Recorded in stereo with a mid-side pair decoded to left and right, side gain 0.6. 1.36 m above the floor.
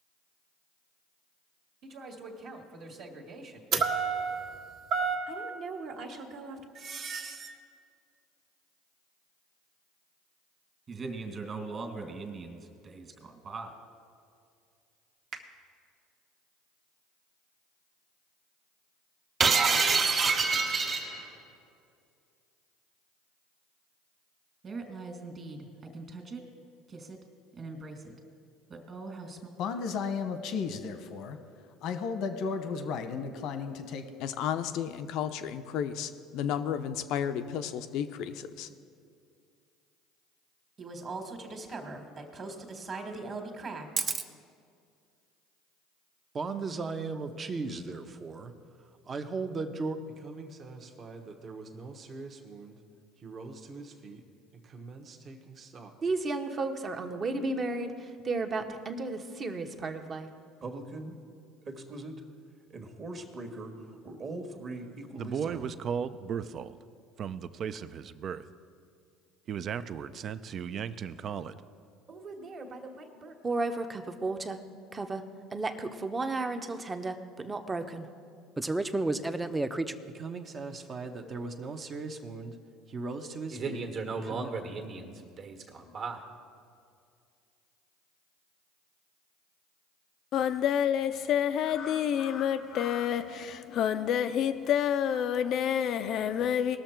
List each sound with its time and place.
1.8 s a man speaking: 65° right, 1.8 m
3.7 s a chime: 60° right, 1.6 m
5.3 s a woman speaking: 60° right, 1.7 m
6.8 s a squeak: 50° right, 1.1 m
10.9 s a man speaking: 35° right, 2 m
15.3 s a finger snap: 45° right, 1.2 m
19.4 s breaking glass: 40° right, 1.9 m
24.6 s a woman speaking: 35° right, 2 m
29.6 s a man speaking: 60° left, 1.0 m
34.2 s a woman speaking: 70° left, 0.7 m
40.8 s a woman speaking: 40° right, 1.8 m
44.0 s a camera shutter: 40° right, 0.7 m
46.4 s a man speaking: 35° right, 0.8 m
50.0 s a man speaking: 40° right, 1.2 m
56.0 s a woman speaking: 40° right, 1.1 m
60.6 s a man speaking: 40° right, 1.6 m
65.2 s a man speaking: 45° right, 0.5 m
72.1 s a woman speaking: 45° right, 1.7 m
73.4 s a woman speaking: 20° right, 0.8 m
78.6 s a man speaking: 15° right, 0.6 m
80.0 s a man speaking: 45° right, 0.9 m
83.5 s a man speaking: 50° right, 1.7 m
90.3 s singing: 55° left, 0.5 m